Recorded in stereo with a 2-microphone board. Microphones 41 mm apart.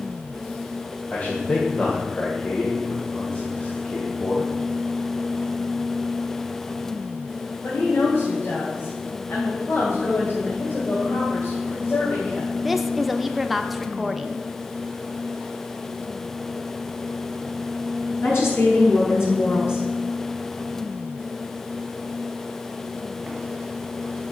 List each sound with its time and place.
1.1 s a man speaking: 30° left (ahead or behind), 1.8 m
7.6 s a woman speaking: 65° left (ahead or behind), 2.5 m
12.6 s a woman speaking: 5° right (ahead or behind), 0.7 m
18.2 s a woman speaking: 70° left (ahead or behind), 4.5 m